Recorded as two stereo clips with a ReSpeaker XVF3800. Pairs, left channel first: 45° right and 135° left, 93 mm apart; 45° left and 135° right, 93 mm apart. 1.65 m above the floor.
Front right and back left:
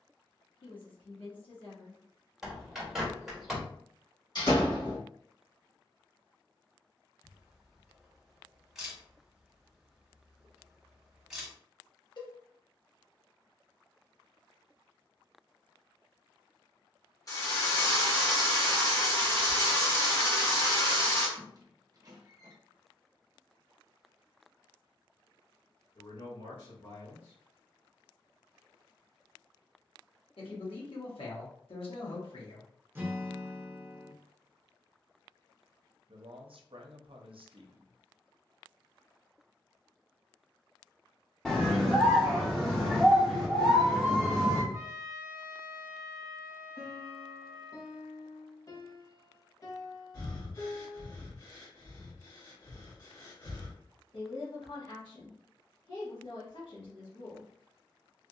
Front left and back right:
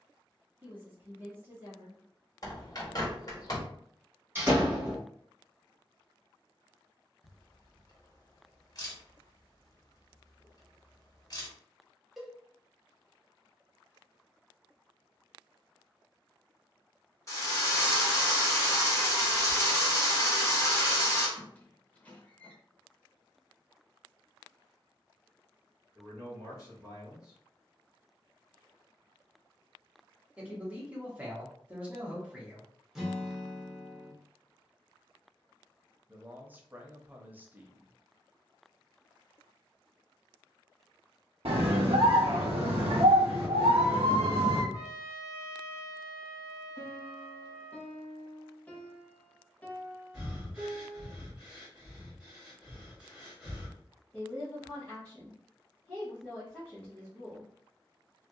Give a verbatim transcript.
He was as convinced as ever. There were no marks of violence. If you believe you will fail, there is no hope for you. Milon sprang upon his steed. They live upon action. Haig was no exception to this rule.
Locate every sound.
0.6 s a woman speaking: 65° right, 1.1 m
2.4 s a bird: 55° left, 1.3 m
4.3 s a door slam: 70° right, 1.8 m
7.2 s a camera shutter: 55° left, 1.4 m
12.2 s a cowbell: 50° right, 0.9 m
17.3 s a drill: 5° right, 1.2 m
21.4 s a squeak: 110° left, 0.7 m
25.9 s a man speaking: 55° right, 2.0 m
30.4 s a man speaking: 60° right, 1.3 m
33.0 s a guitar: 150° left, 0.9 m
36.1 s a man speaking: 155° left, 0.7 m
41.5 s a scream: 125° right, 0.6 m
44.7 s a trumpet: 145° left, 0.9 m
46.8 s a piano: 20° right, 0.9 m
50.1 s breathing: 60° right, 1.6 m
54.1 s a woman speaking: 30° right, 1.2 m